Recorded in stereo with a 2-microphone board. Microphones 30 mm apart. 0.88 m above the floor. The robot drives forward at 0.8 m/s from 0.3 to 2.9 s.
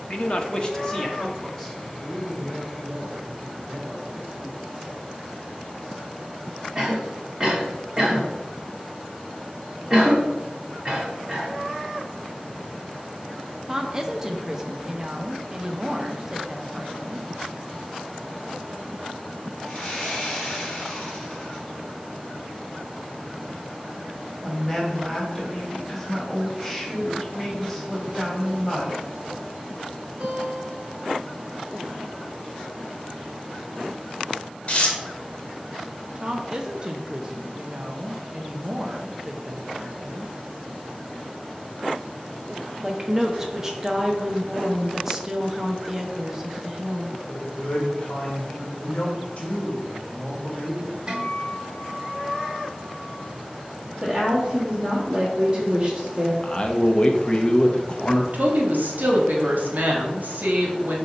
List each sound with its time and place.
0.1 s a man speaking: 35° left (ahead or behind), 0.7 m; by 1.8 s 15° left (ahead or behind), 1.7 m
2.0 s a man speaking: 10° right (ahead or behind), 3 m
6.8 s a cough: 20° right (ahead or behind), 2 m
13.7 s a woman speaking: 15° right (ahead or behind), 0.8 m
19.6 s sawing: 20° left (ahead or behind), 3 m
24.4 s a woman speaking: 5° left (ahead or behind), 2 m
30.2 s a guitar: 45° right (ahead or behind), 1.5 m
34.7 s tearing paper: 40° left (ahead or behind), 1.2 m
36.1 s a woman speaking: 20° right (ahead or behind), 0.6 m
42.8 s a woman speaking: 15° right (ahead or behind), 1.0 m
47.3 s a man speaking: 40° left (ahead or behind), 1.7 m
51.1 s a guitar: 25° right (ahead or behind), 1.5 m
54.0 s a woman speaking: 10° right (ahead or behind), 1.3 m
56.4 s a man speaking: 30° left (ahead or behind), 0.8 m
58.3 s a woman speaking: 65° right (ahead or behind), 1.6 m